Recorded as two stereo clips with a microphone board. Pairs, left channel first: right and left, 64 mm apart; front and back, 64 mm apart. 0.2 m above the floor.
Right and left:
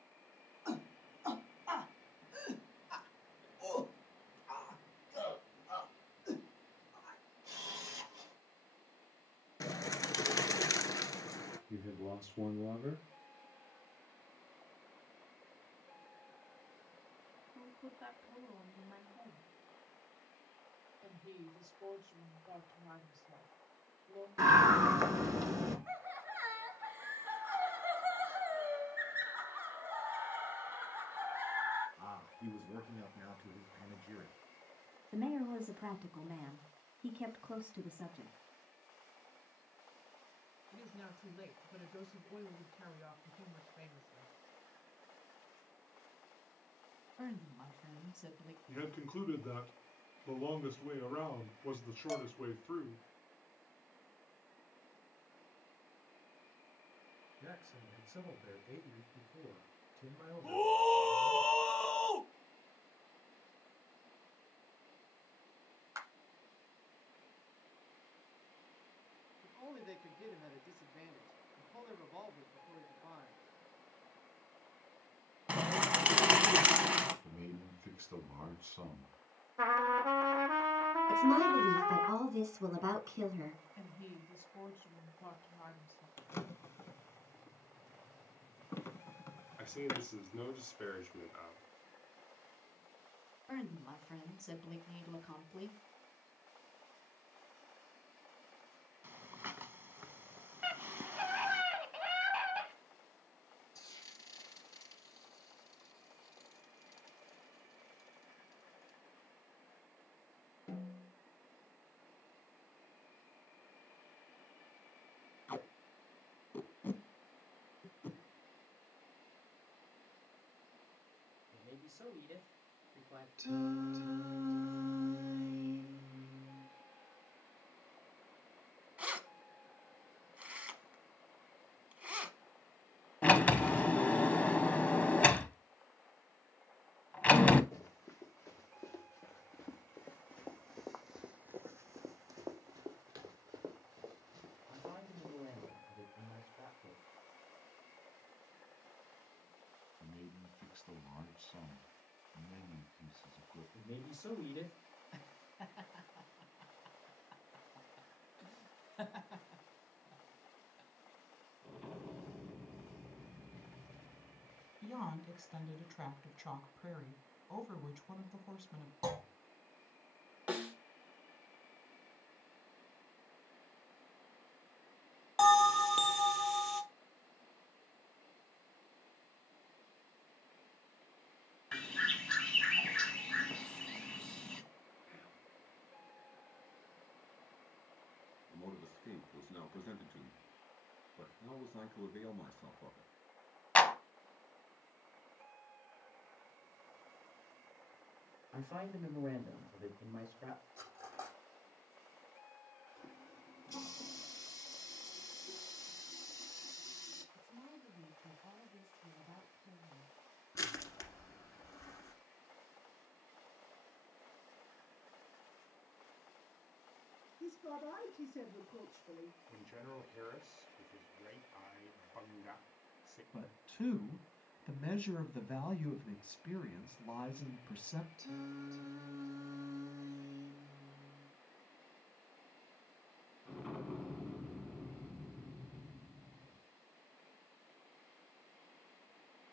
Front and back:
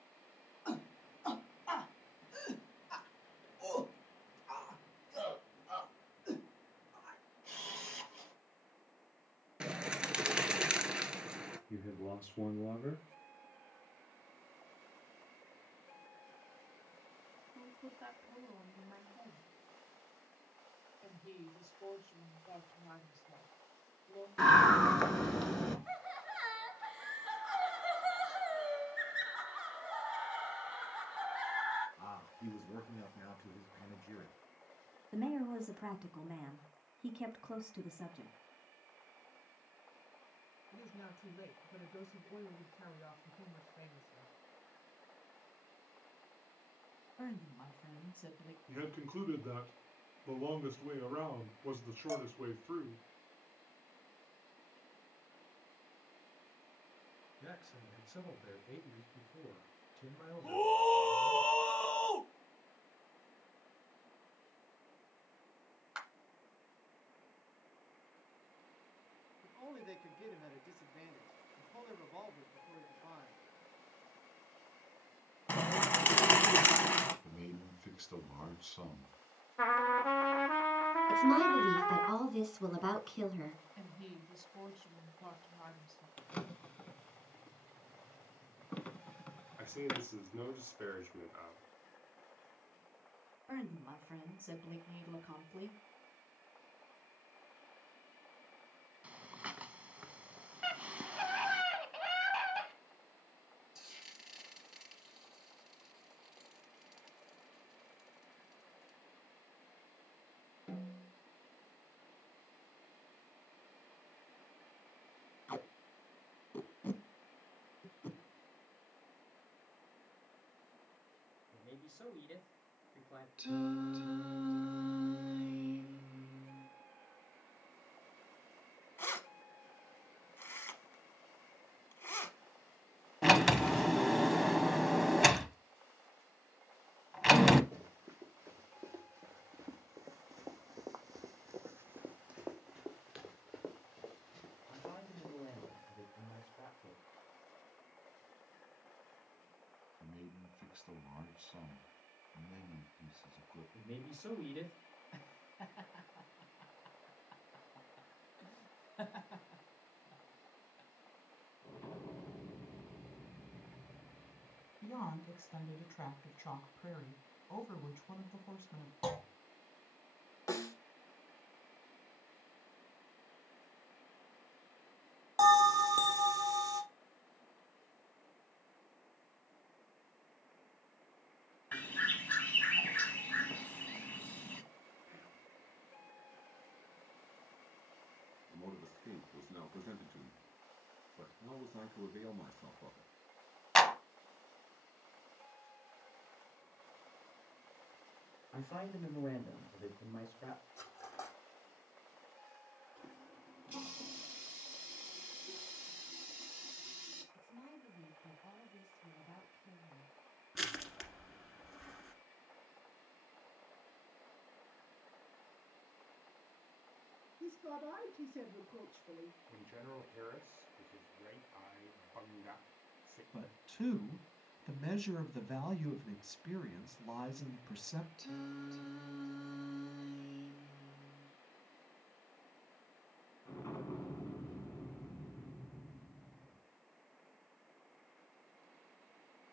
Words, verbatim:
You have lost one lover. Who put that pillow under my head? And he, the sportsman, thought to himself, "Look." Ah, he was working up now to his panegyric. The mayor was a practical man. He kept close to the subject. It is now too late, but a dose of oil would carry off the humorous famously. Earn them, my friend, said Blake. He had concluded that the longest way around was the shortest way through. Jackson had settled there eight years before, ten miles away. Oh! If only they could get him at a disadvantage and pull their revolvers before he could fire. The maiden fixed a large sum. It's my belief that all this will about kill her. And he, the sportsman, thought to himself. I say this is no disparagement of. Earn them, my friend, said Blakeney laconically. It may be so, Edith, replied Time. I find the middle end of it in my scrapbook. The maiden fixed a large sum, many pieces of gold. It may be so, Edith. Beyond extended a tract of chalk prairie, over which one of the horsemen of A mode of escape was now presented to me, but how was I to avail myself of it? I find a memorandum of it in my scrap. It's my belief that all this will about kill her. He's got-eyed, he said reproachfully. When General Harris, with his right eye bunged up, said, but two, the measure of the value of an experience lies in the percept. Time.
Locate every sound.
0.7 s a shout: 60° left, 2 m; by 7.2 s 110° right, 2.5 m
7.4 s a camera shutter: 70° left, 4 m
9.6 s a bird: 105° right, 0.5 m
11.7 s a man speaking: 55° left, 3 m
17.6 s a woman speaking: 150° left, 1.3 m
21.0 s a woman speaking: 60° left, 4 m
24.4 s a scream: 80° left, 3 m
25.9 s laughter: 110° left, 1.8 m
32.0 s a man speaking: 35° left, 3.5 m
35.1 s a woman speaking: 130° left, 1.0 m
40.7 s a woman speaking: 10° left, 2.0 m
47.2 s a woman speaking: 25° left, 1.1 m
48.7 s a man speaking: 145° right, 1.8 m
52.1 s dishes clattering: straight behind, 1.1 m
57.4 s a man speaking: 85° left, 2.5 m
60.4 s a scream: 35° right, 1.0 m
66.0 s a clap: 105° left, 1.6 m
69.4 s a man speaking: 140° left, 1.3 m
75.5 s a bird: 35° left, 0.8 m
77.2 s a man speaking: 95° left, 1.8 m
79.6 s a trumpet: 70° left, 1.4 m
81.1 s a woman speaking: 90° left, 2 m
83.8 s a woman speaking: 80° right, 1.2 m
86.2 s a drawer: 65° right, 0.7 m
89.6 s a man speaking: 150° right, 1.9 m
93.5 s a woman speaking: 165° right, 1.9 m
99.0 s breathing: 125° left, 0.5 m
100.6 s a scream: 100° left, 1.0 m
103.8 s frying: 95° right, 3 m
110.7 s a snare drum: 110° right, 3 m
115.5 s tape being pulled: 45° right, 0.7 m
121.5 s a man speaking: 70° left, 3 m
123.4 s singing: 115° left, 0.9 m
129.0 s keys jangling: 35° left, 0.9 m
133.2 s a sliding door: 90° right, 0.5 m
137.7 s running footsteps: 130° right, 2.5 m; by 145.7 s 80° left, 2.5 m
144.7 s a woman speaking: 45° left, 4.5 m
150.0 s a man speaking: 135° right, 1.2 m
153.7 s a man speaking: 110° right, 2 m
155.1 s laughter: 5° left, 1.0 m
161.6 s an explosion: 10° left, 2 m
164.8 s a woman speaking: 5° left, 1.9 m
169.0 s a clunk: 75° left, 1.9 m
170.5 s a snare drum: 25° left, 1.2 m
175.4 s a bell: straight behind, 1.0 m
181.7 s a bird: 25° right, 1.1 m
185.1 s whispering: 155° right, 1.4 m
188.5 s a man speaking: 145° right, 2.5 m
193.8 s a clap: 70° right, 0.9 m
198.5 s a woman speaking: 45° left, 3.5 m
200.8 s cutlery clinking: 50° left, 4 m
203.0 s a running tap: 115° right, 2.5 m
207.3 s a woman speaking: 60° left, 4.5 m
210.6 s crushing: 95° right, 1.4 m
217.4 s a woman speaking: 125° right, 2.5 m
219.5 s a man speaking: straight behind, 1.5 m
223.3 s a man speaking: 80° right, 1.2 m
228.2 s singing: 85° left, 0.9 m
233.4 s an explosion: 5° right, 1.7 m